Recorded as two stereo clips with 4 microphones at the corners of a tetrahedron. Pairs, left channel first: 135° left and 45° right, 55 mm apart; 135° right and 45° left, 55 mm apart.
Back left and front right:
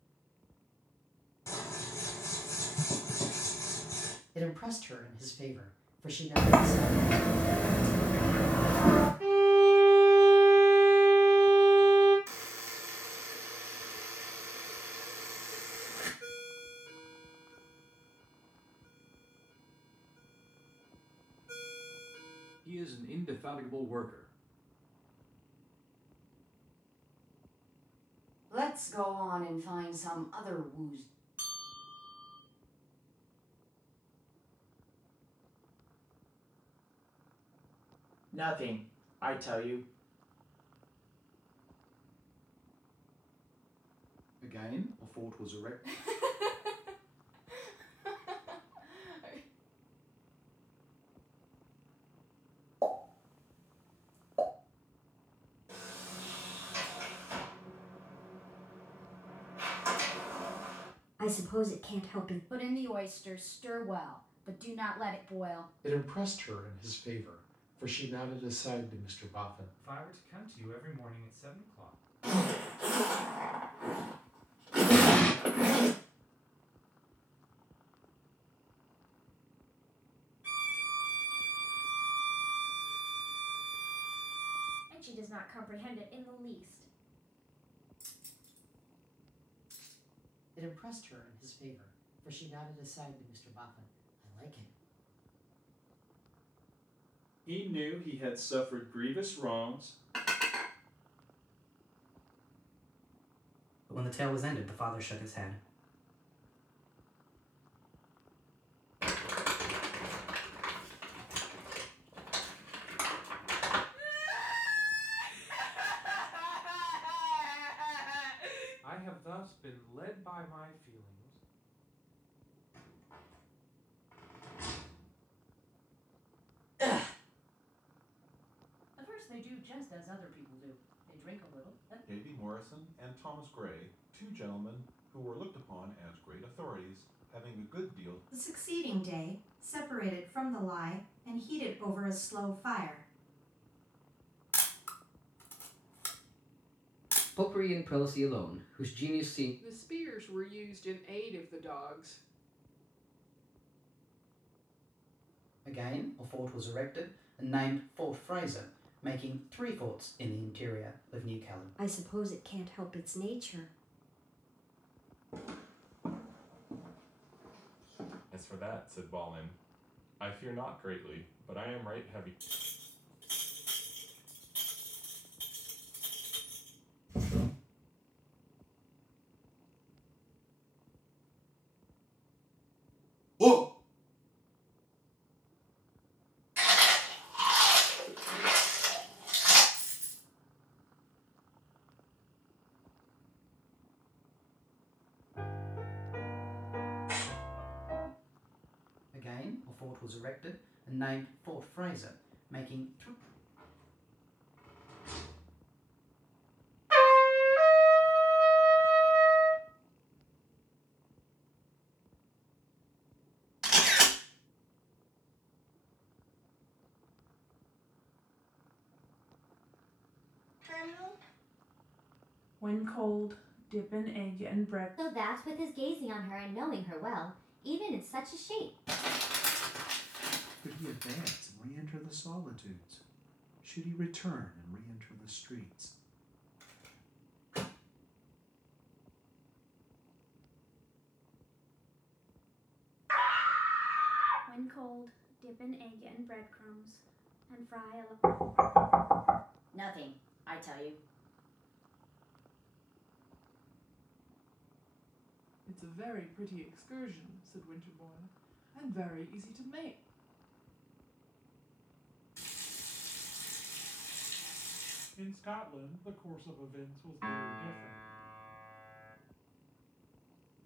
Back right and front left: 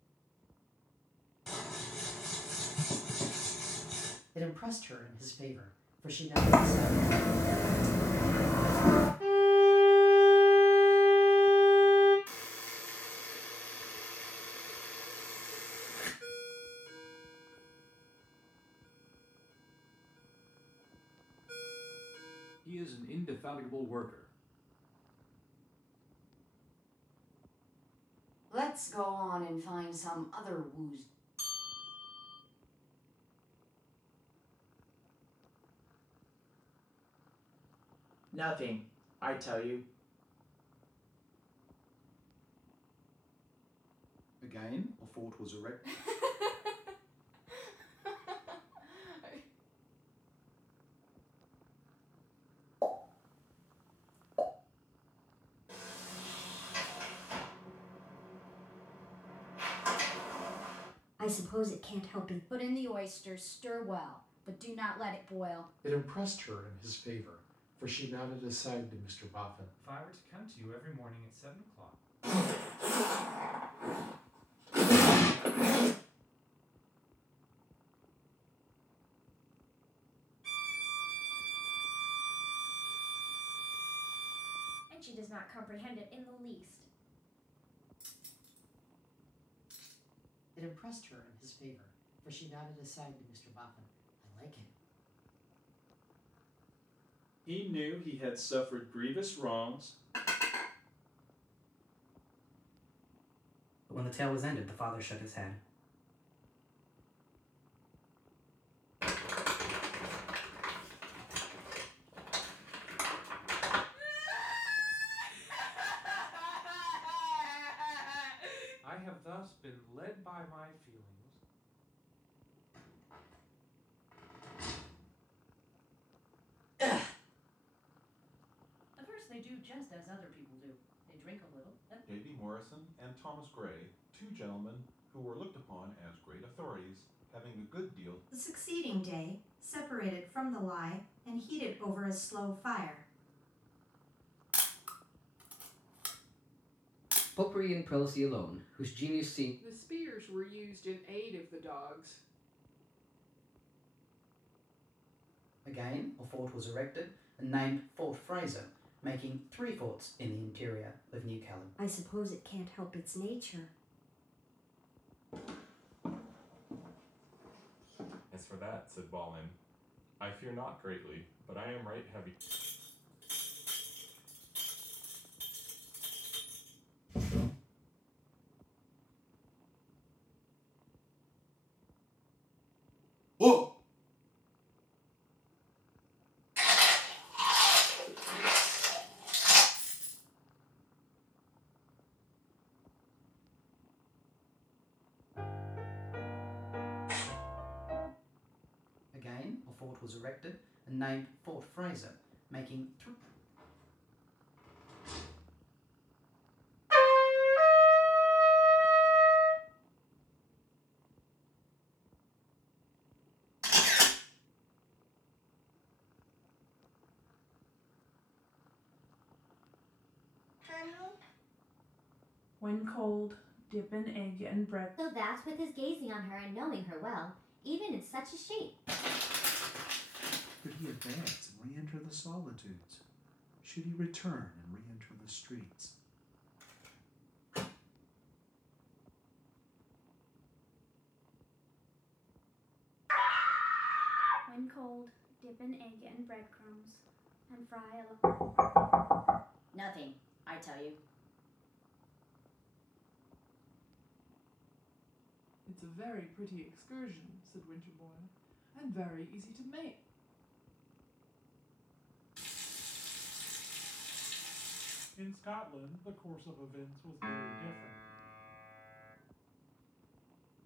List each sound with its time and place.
1.5 s scissors: 135° left, 0.8 m
4.3 s a man speaking: 40° left, 1.1 m
6.4 s a sliding door: 160° right, 0.6 m
9.2 s a violin: straight ahead, 1.0 m
12.3 s a buzzer: 80° right, 0.5 m
16.2 s a ringtone: 25° right, 1.7 m
22.6 s a man speaking: 100° right, 0.9 m
28.5 s a woman speaking: 45° right, 1.5 m
31.4 s a bell: 15° left, 1.3 m
38.3 s a woman speaking: 40° right, 1.0 m
44.4 s a man speaking: 75° right, 0.9 m
45.8 s laughter: 20° right, 1.7 m
52.8 s a pop: 15° right, 0.9 m
55.7 s a sliding door: 15° right, 1.3 m
61.2 s a woman speaking: 150° left, 1.0 m
62.5 s a woman speaking: 50° right, 1.0 m
65.8 s a man speaking: 15° left, 1.4 m
69.8 s a man speaking: 120° left, 1.4 m
72.2 s a zipper: 15° left, 1.8 m
74.9 s an explosion: 160° right, 0.6 m
80.4 s a violin: 55° right, 1.2 m
84.9 s a woman speaking: 55° right, 1.2 m
88.0 s keys jangling: 25° right, 2 m
90.6 s a man speaking: 75° right, 1.5 m
97.5 s a man speaking: 30° right, 1.3 m
100.1 s dishes clattering: 145° right, 0.8 m
103.9 s a man speaking: 145° right, 1.0 m
109.0 s crumpling: 5° right, 1.5 m
113.9 s crying: 25° right, 1.6 m
118.8 s a man speaking: 115° left, 0.9 m
122.7 s a rattle: 165° left, 0.8 m
126.8 s a gasp: 35° right, 1.6 m
129.0 s a woman speaking: 20° right, 2 m
132.1 s a man speaking: 35° right, 1.4 m
138.3 s a woman speaking: 25° right, 2.0 m
144.5 s a camera shutter: 100° left, 0.5 m
147.4 s a man speaking: 175° left, 1.0 m
149.6 s a woman speaking: 45° left, 0.7 m
155.7 s a man speaking: 15° left, 1.8 m
161.8 s a woman speaking: 120° right, 0.8 m
165.3 s footsteps: 65° right, 1.0 m; by 168.2 s 25° left, 1.4 m
168.3 s a man speaking: 25° left, 1.2 m
172.4 s a clink: 5° right, 1.6 m
177.1 s a thud: 30° right, 1.4 m
183.4 s a shout: 25° left, 0.7 m
186.6 s chewing: straight ahead, 1.3 m
189.7 s a dropped coin: 30° right, 1.0 m
195.4 s a piano: 110° left, 0.8 m
197.1 s tearing paper: 5° right, 1.0 m
199.1 s a man speaking: 135° left, 1.3 m
203.2 s a rattle: 135° left, 1.5 m
206.9 s a trumpet: 5° left, 1.6 m
213.6 s a camera shutter: 30° left, 1.1 m
220.6 s a child speaking: 5° right, 1.9 m
222.6 s a woman speaking: 175° right, 1.1 m
225.0 s a woman speaking: 20° left, 2.0 m
228.9 s crumpling: 45° left, 1.4 m
230.6 s a man speaking: 5° right, 0.7 m
236.6 s a rattle: 5° right, 1.7 m
243.1 s a scream: 25° right, 1.7 m
244.5 s a woman speaking: 10° left, 0.7 m
248.2 s knocking: 150° right, 0.5 m
249.7 s a woman speaking: 50° right, 1.1 m
255.7 s a woman speaking: 105° right, 0.9 m
262.4 s a running tap: 145° left, 0.9 m
265.2 s a man speaking: straight behind, 0.9 m
267.2 s a piano: 10° right, 2 m